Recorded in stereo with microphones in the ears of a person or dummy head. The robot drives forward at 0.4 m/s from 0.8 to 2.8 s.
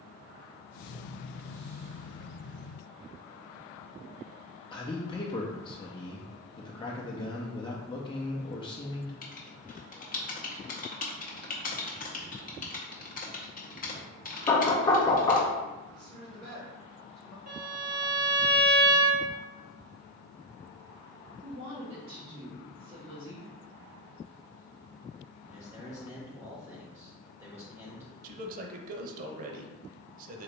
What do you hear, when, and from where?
4.7 s a man speaking: 25° left (ahead or behind), 0.6 m
9.2 s writing: 40° left (ahead or behind), 0.7 m
14.5 s knocking: 25° left (ahead or behind), 0.7 m
15.9 s a woman speaking: 10° left (ahead or behind), 1.7 m
17.5 s a violin: 40° right (ahead or behind), 1.3 m
21.4 s a woman speaking: 65° right (ahead or behind), 1.7 m
25.5 s a man speaking: 15° right (ahead or behind), 1.1 m
28.2 s a man speaking: 55° right (ahead or behind), 0.7 m